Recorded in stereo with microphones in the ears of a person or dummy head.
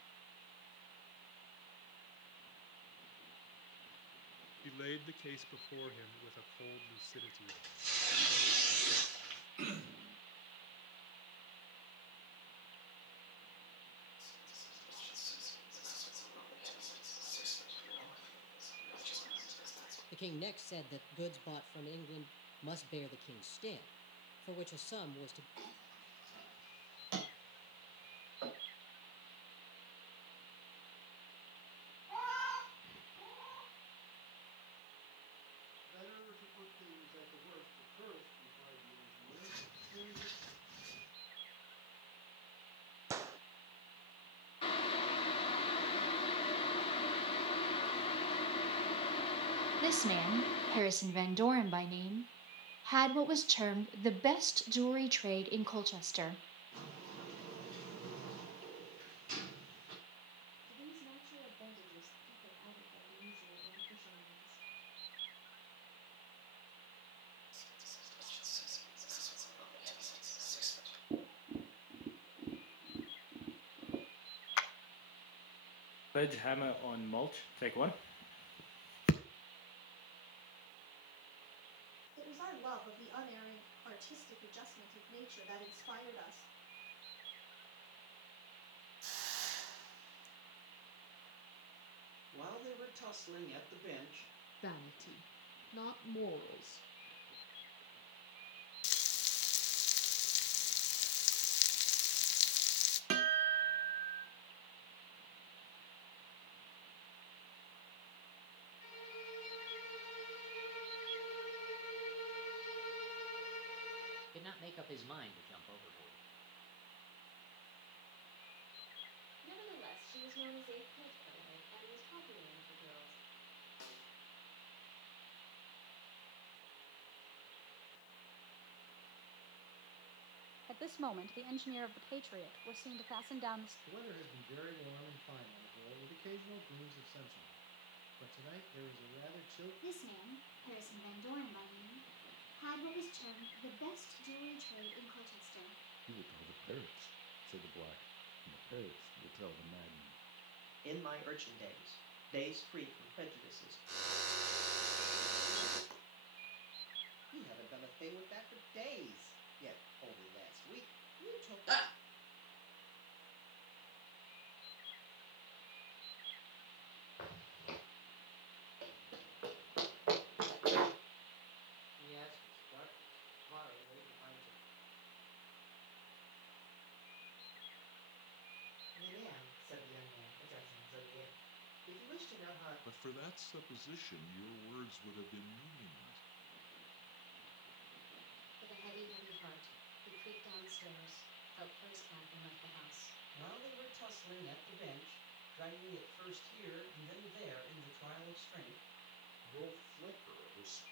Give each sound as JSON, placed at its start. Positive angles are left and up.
{"t": 4.6, "sound": "a man speaking", "side_deg": 55, "distance_m": 0.6}
{"t": 7.5, "sound": "tearing paper", "side_deg": -80, "distance_m": 6.0}
{"t": 9.6, "sound": "throat clearing", "side_deg": -50, "distance_m": 3.0}
{"t": 14.2, "sound": "whispering", "side_deg": 45, "distance_m": 2.0}
{"t": 20.1, "sound": "a man speaking", "side_deg": 30, "distance_m": 0.6}
{"t": 25.6, "sound": "a clink", "side_deg": -65, "distance_m": 3.0}
{"t": 32.1, "sound": "a cat meowing", "side_deg": 5, "distance_m": 3.0}
{"t": 35.9, "sound": "a man speaking", "side_deg": -50, "distance_m": 6.0}
{"t": 39.3, "sound": "scissors", "side_deg": -55, "distance_m": 6.5}
{"t": 43.1, "sound": "a gunshot", "side_deg": -15, "distance_m": 0.5}
{"t": 44.6, "sound": "boiling", "side_deg": 30, "distance_m": 0.9}
{"t": 49.8, "sound": "a woman speaking", "side_deg": -20, "distance_m": 1.1}
{"t": 56.7, "sound": "a sliding door", "side_deg": -45, "distance_m": 6.0}
{"t": 60.6, "sound": "a woman speaking", "side_deg": -55, "distance_m": 3.0}
{"t": 67.5, "sound": "whispering", "side_deg": -75, "distance_m": 3.0}
{"t": 71.1, "sound": "tapping", "side_deg": -25, "distance_m": 1.2}
{"t": 74.6, "sound": "a clap", "side_deg": 65, "distance_m": 0.6}
{"t": 76.2, "sound": "hammering", "side_deg": 40, "distance_m": 0.7}
{"t": 82.2, "sound": "a woman speaking", "side_deg": -60, "distance_m": 6.0}
{"t": 89.0, "sound": "a hiss", "side_deg": -75, "distance_m": 0.8}
{"t": 92.3, "sound": "a woman speaking", "side_deg": -50, "distance_m": 4.0}
{"t": 94.6, "sound": "a woman speaking", "side_deg": 50, "distance_m": 0.6}
{"t": 98.8, "sound": "frying", "side_deg": 60, "distance_m": 0.6}
{"t": 103.1, "sound": "a guitar", "side_deg": -40, "distance_m": 1.2}
{"t": 108.8, "sound": "a violin", "side_deg": 40, "distance_m": 1.5}
{"t": 114.3, "sound": "a man speaking", "side_deg": 0, "distance_m": 1.7}
{"t": 119.4, "sound": "a woman speaking", "side_deg": -50, "distance_m": 4.5}
{"t": 123.8, "sound": "a snare drum", "side_deg": 80, "distance_m": 1.8}
{"t": 130.7, "sound": "a woman speaking", "side_deg": -25, "distance_m": 0.6}
{"t": 133.9, "sound": "a man speaking", "side_deg": -70, "distance_m": 1.4}
{"t": 139.8, "sound": "a woman speaking", "side_deg": 70, "distance_m": 2.5}
{"t": 146.1, "sound": "a man speaking", "side_deg": -65, "distance_m": 0.7}
{"t": 150.8, "sound": "a man speaking", "side_deg": -45, "distance_m": 2.0}
{"t": 153.9, "sound": "a drill", "side_deg": -65, "distance_m": 3.5}
{"t": 155.9, "sound": "chopping", "side_deg": -55, "distance_m": 2.0}
{"t": 157.3, "sound": "a man speaking", "side_deg": -45, "distance_m": 2.5}
{"t": 161.7, "sound": "a shout", "side_deg": -60, "distance_m": 2.5}
{"t": 167.2, "sound": "footsteps", "side_deg": 40, "distance_m": 2.5}
{"t": 168.8, "sound": "running footsteps", "side_deg": -70, "distance_m": 4.0}
{"t": 172.0, "sound": "a man speaking", "side_deg": -35, "distance_m": 4.0}
{"t": 178.9, "sound": "a man speaking", "side_deg": -70, "distance_m": 4.0}
{"t": 182.8, "sound": "a man speaking", "side_deg": 65, "distance_m": 0.9}
{"t": 188.6, "sound": "a woman speaking", "side_deg": -80, "distance_m": 5.5}
{"t": 193.3, "sound": "a woman speaking", "side_deg": -60, "distance_m": 6.5}
{"t": 199.4, "sound": "a man speaking", "side_deg": -70, "distance_m": 4.5}